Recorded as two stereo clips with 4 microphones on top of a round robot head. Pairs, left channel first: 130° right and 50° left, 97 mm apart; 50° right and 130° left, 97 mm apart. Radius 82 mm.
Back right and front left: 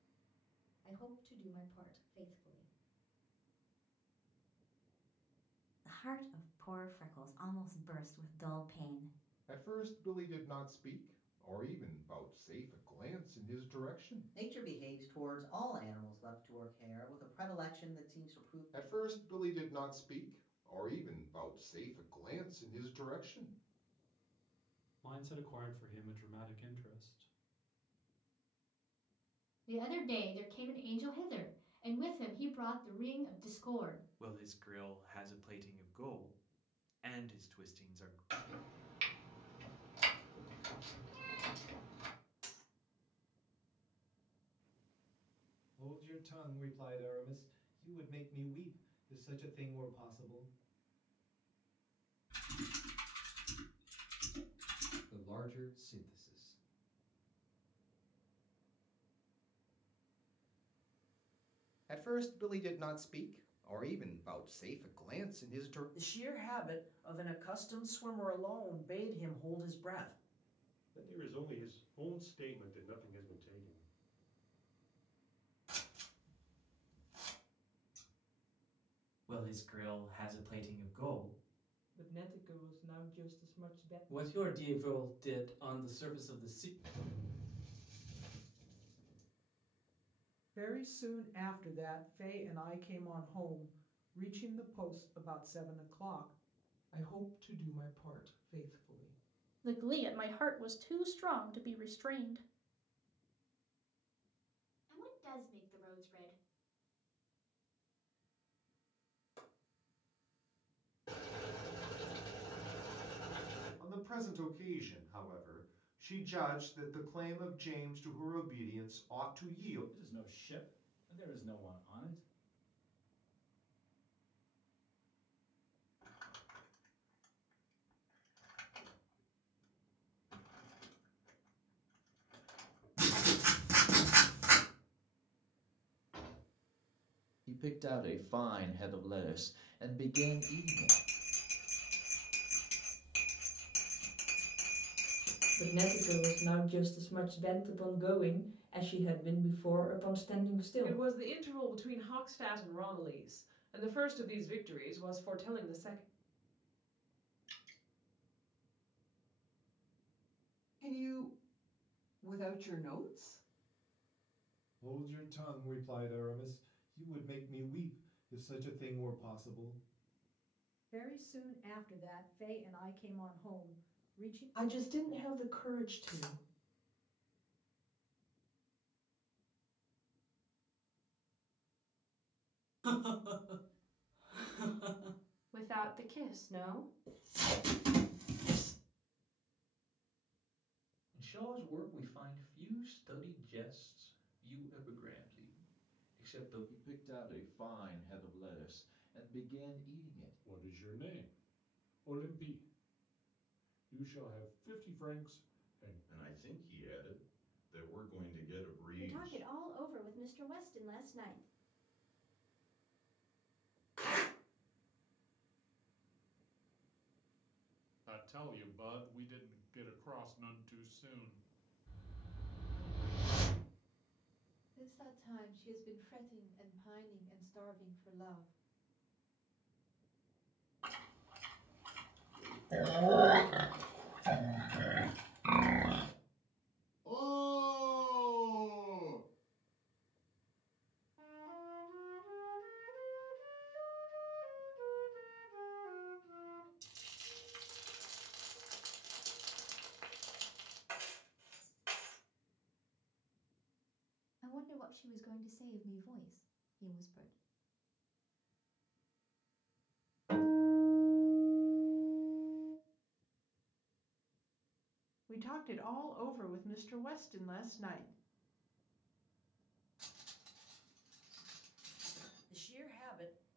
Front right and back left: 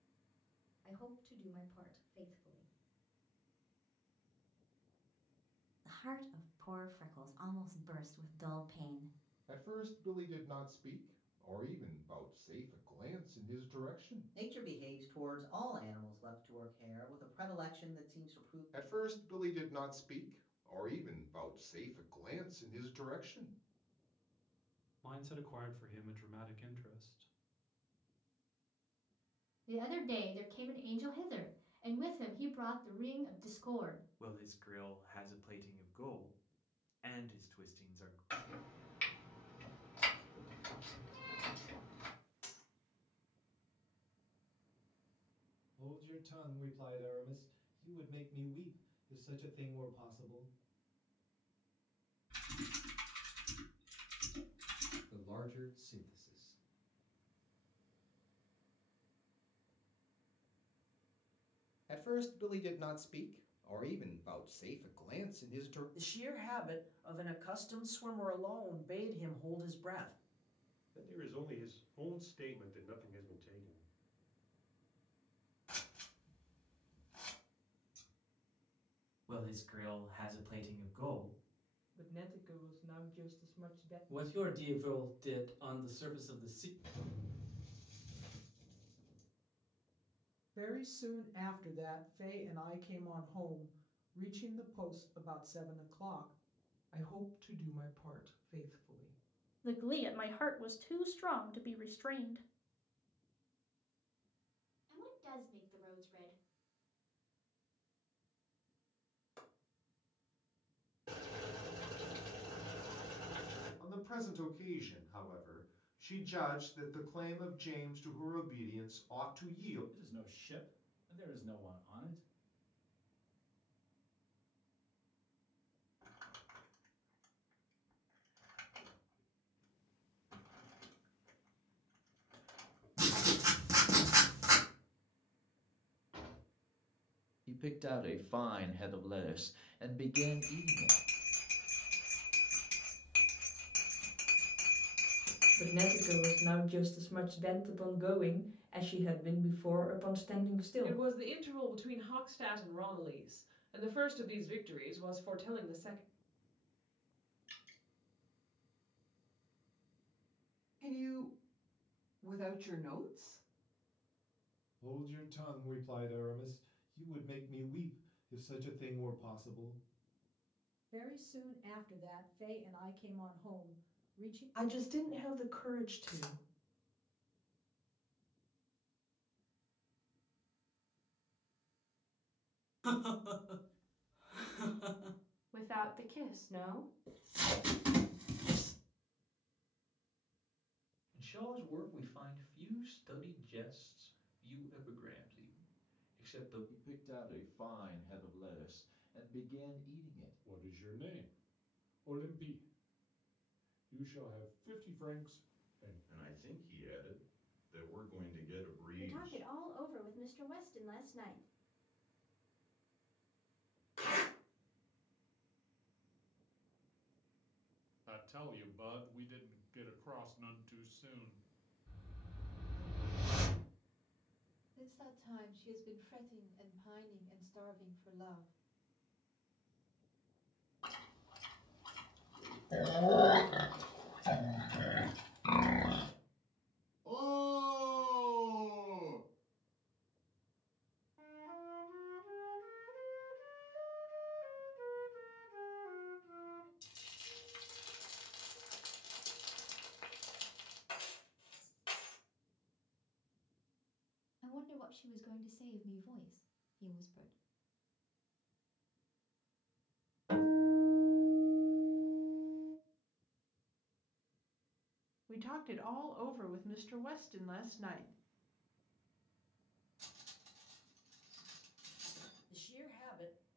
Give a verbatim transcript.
I hope to do my part faithfully. The heart of poor Freckles almost burst with dull pain. At first Billy did not speak, or even vouchsafe a glance in his direction. Nature behaves towards all animals left to her care with a predilection that seems to prove... At first Billy did not speak, or even vouchsafe a glance in his direction. Mines had acquired for him a dramatic interest. The other day there came an angel hither, and with him he brought the ring of discord. Well, his grill has a plating of gold, and his twistings are... Hold your tongue, replied Aramis. You would make me weep if such a thing were possible. The larger synthesis. At first Billy did not speak, or even vouchsafe a glance in his direction. The sheer habit of an accustomed swimmer alone bade him hold his breath. Then there is only his own statement that nothing has been taken. Well, his grill has a plating of gold. But Nethercutt was now just as much dead. What your devil did on the surface of the sea. Very soon after that, Fay and I came on home, reaching the post about seven o'clock. I hope to do my part faithfully. The glee at my heart was too strong to be restrained. And what does make the roads red? On the present occasion, however, she judged that the claim of James to her obedience ought to yield. It is no ship, and there is no one on it. He picked out a fine head of lettuce and began eating it. But Nethercutt was now just as much bent upon going as she had been before upon standing still. It was the interval between Hockstad and Rodalise, and the first of these victories was foretelling the second. Can you, without your notes? Hold your tongue, replied Aramis. You would make me weep if such a thing were possible. Very soon after that, Fay and I came on home, reaching... I just didn't have the courage to. Without the kiss, no? In Shaw's work we find few studied jests, few epigrams even. Except though he picked out a fine head of lettuce and began eating it. What is your name? Olympie. You shall have fifty francs and... And I think he added that we're going to get a breeze. We talked it all over with Mister Weston last night. I tell you, Bud, we didn't get across none too soon. Since that time she has been fretting and pining and starving for love. Oh! I wonder what she was going to say of me voice, he whispered. We talked it all over with Mister Weston last night. The sheer habit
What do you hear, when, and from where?
0.8 s a woman speaking: 135° right, 1.7 m
5.8 s a woman speaking: 170° left, 0.7 m
9.5 s a man speaking: 165° left, 0.5 m
14.3 s a man speaking: 165° left, 1.6 m
18.7 s a man speaking: 135° right, 1.1 m
25.0 s a man speaking: 130° right, 0.8 m
29.7 s a woman speaking: 175° right, 1.3 m
34.2 s a man speaking: 30° right, 0.6 m
38.3 s chopping: 25° left, 0.7 m
41.1 s a cat meowing: straight ahead, 1.2 m
42.4 s a dropped coin: 10° left, 0.8 m
45.8 s a man speaking: 130° left, 1.4 m
52.3 s typing on a keyboard: straight behind, 1.9 m
55.1 s a man speaking: straight behind, 1.8 m
61.9 s a man speaking: 50° right, 0.5 m
66.0 s a woman speaking: 175° left, 0.9 m
71.0 s a man speaking: 140° right, 0.9 m
75.7 s scissors: 30° left, 0.8 m
78.0 s scissors: 175° left, 2.0 m
79.3 s a man speaking: 95° left, 1.3 m
82.0 s a woman speaking: 60° left, 0.9 m
84.1 s a man speaking: straight behind, 1.3 m
86.8 s an explosion: 30° right, 0.8 m
90.6 s a woman speaking: 110° left, 0.8 m
96.9 s a woman speaking: 155° right, 1.1 m
99.6 s a woman speaking: 10° left, 0.5 m
104.9 s a woman speaking: 170° left, 1.9 m
109.4 s chopping: 130° right, 1.0 m
111.1 s boiling: straight behind, 1.6 m
113.8 s a man speaking: 5° right, 1.2 m
119.9 s a man speaking: straight behind, 1.1 m
126.0 s crumpling: 175° right, 1.8 m
133.0 s writing: 100° left, 0.8 m
136.1 s a drawer: 150° left, 0.5 m
137.5 s a man speaking: 55° left, 0.5 m
140.2 s cutlery clinking: 125° right, 1.1 m
145.6 s a woman speaking: 150° right, 1.2 m
150.8 s a woman speaking: 100° left, 0.8 m
157.5 s dripping: 75° left, 1.0 m
160.8 s a woman speaking: 150° right, 0.8 m
164.8 s a man speaking: 85° right, 0.7 m
170.9 s a woman speaking: 155° left, 0.8 m
174.6 s a woman speaking: 130° right, 1.0 m
176.0 s a pop: 115° right, 0.6 m
182.8 s laughter: 45° left, 0.8 m
185.5 s a woman speaking: 75° left, 0.8 m
187.1 s tape being pulled: 60° left, 1.2 m
191.1 s a man speaking: 50° left, 1.1 m
196.7 s a man speaking: 120° right, 1.0 m
200.4 s a man speaking: 175° left, 1.4 m
206.1 s a man speaking: 165° right, 1.5 m
209.0 s a woman speaking: 25° left, 0.7 m
214.0 s a zipper: 55° right, 0.6 m
218.1 s a man speaking: 85° left, 0.7 m
221.9 s a whoosh: straight behind, 1.8 m
224.8 s a woman speaking: 165° left, 1.3 m
230.8 s chewing: 15° right, 0.5 m
237.1 s a shout: 175° right, 1.2 m
241.2 s a flute: 70° left, 0.8 m
246.8 s frying: 5° right, 0.6 m
250.9 s keys jangling: 15° right, 0.6 m
254.4 s a woman speaking: 75° right, 0.6 m
260.3 s a guitar: 105° left, 1.4 m
265.3 s a woman speaking: 170° right, 0.6 m
270.0 s cutlery clinking: 130° left, 0.8 m
272.5 s a woman speaking: 30° right, 0.8 m